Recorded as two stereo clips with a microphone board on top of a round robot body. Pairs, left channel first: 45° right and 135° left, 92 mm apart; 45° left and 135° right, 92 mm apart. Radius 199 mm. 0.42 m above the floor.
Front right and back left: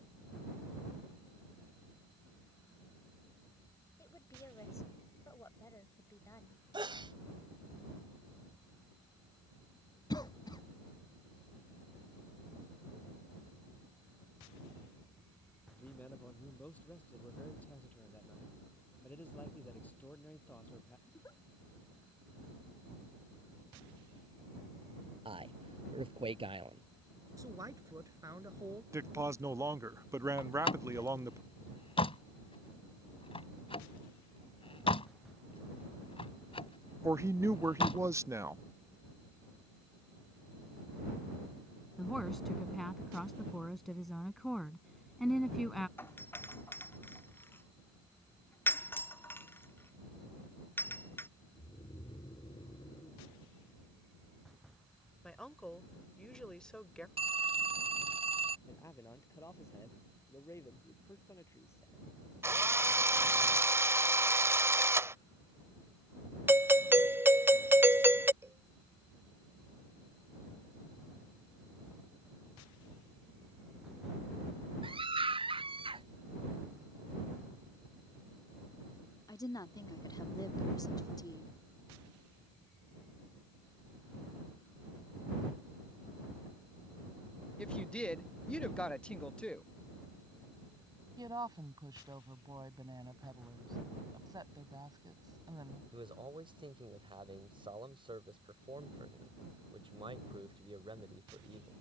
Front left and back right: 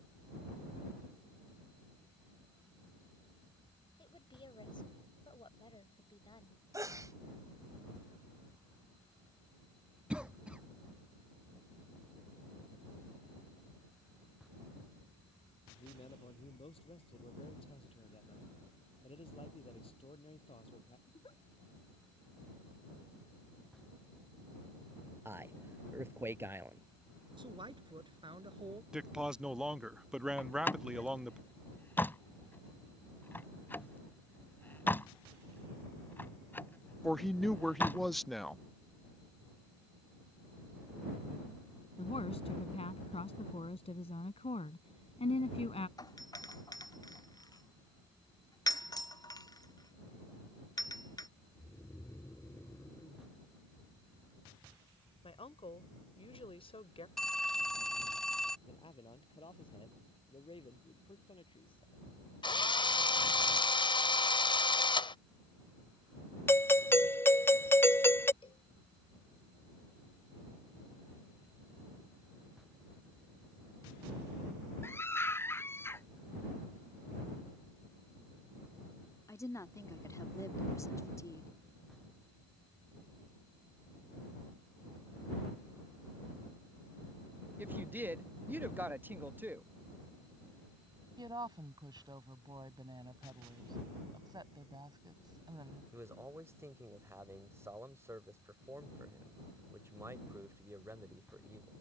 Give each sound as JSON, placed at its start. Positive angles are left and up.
{"t": 4.0, "sound": "a woman speaking", "azimuth_deg": 15}
{"t": 6.7, "sound": "a sneeze", "azimuth_deg": 170}
{"t": 10.1, "sound": "a cough", "azimuth_deg": -60}
{"t": 15.8, "sound": "a man speaking", "azimuth_deg": 30}
{"t": 21.1, "sound": "a giggle", "azimuth_deg": 15}
{"t": 25.2, "sound": "a man speaking", "azimuth_deg": 160}
{"t": 27.4, "sound": "a man speaking", "azimuth_deg": -170}
{"t": 28.9, "sound": "a man speaking", "azimuth_deg": 150}
{"t": 30.4, "sound": "a door slam", "azimuth_deg": -25}
{"t": 37.0, "sound": "a woman speaking", "azimuth_deg": 130}
{"t": 42.0, "sound": "a woman speaking", "azimuth_deg": 45}
{"t": 46.0, "sound": "a doorbell", "azimuth_deg": 15}
{"t": 51.5, "sound": "snoring", "azimuth_deg": -15}
{"t": 55.2, "sound": "a woman speaking", "azimuth_deg": 40}
{"t": 57.2, "sound": "a phone ringing", "azimuth_deg": 130}
{"t": 58.7, "sound": "a man speaking", "azimuth_deg": 15}
{"t": 62.4, "sound": "a drill", "azimuth_deg": 75}
{"t": 66.5, "sound": "a doorbell", "azimuth_deg": 90}
{"t": 68.4, "sound": "a cowbell", "azimuth_deg": 70}
{"t": 74.8, "sound": "a scream", "azimuth_deg": 110}
{"t": 79.3, "sound": "a woman speaking", "azimuth_deg": -5}
{"t": 87.6, "sound": "a woman speaking", "azimuth_deg": -105}
{"t": 91.2, "sound": "a woman speaking", "azimuth_deg": 180}
{"t": 95.9, "sound": "a man speaking", "azimuth_deg": 165}